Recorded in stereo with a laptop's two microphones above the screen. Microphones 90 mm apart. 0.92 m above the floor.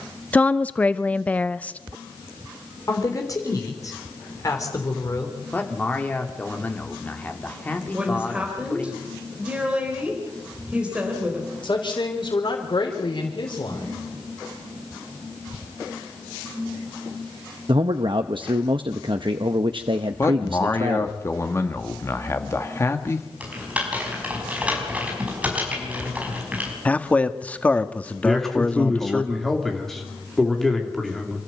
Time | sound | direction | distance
0.3 | a woman speaking | 15° left (ahead or behind) | 0.5 m
2.9 | a woman speaking | 40° left (ahead or behind) | 3.5 m
5.5 | a man speaking | 20° left (ahead or behind) | 1.9 m
7.9 | a woman speaking | 10° right (ahead or behind) | 4 m
11.6 | a woman speaking | 60° left (ahead or behind) | 4 m
17.7 | a man speaking | 65° right (ahead or behind) | 0.8 m
20.2 | a man speaking | 30° left (ahead or behind) | 1.5 m
23.4 | typing on a keyboard | 15° right (ahead or behind) | 5 m
26.9 | a man speaking | 15° left (ahead or behind) | 1.4 m
28.2 | a man speaking | 5° left (ahead or behind) | 2.5 m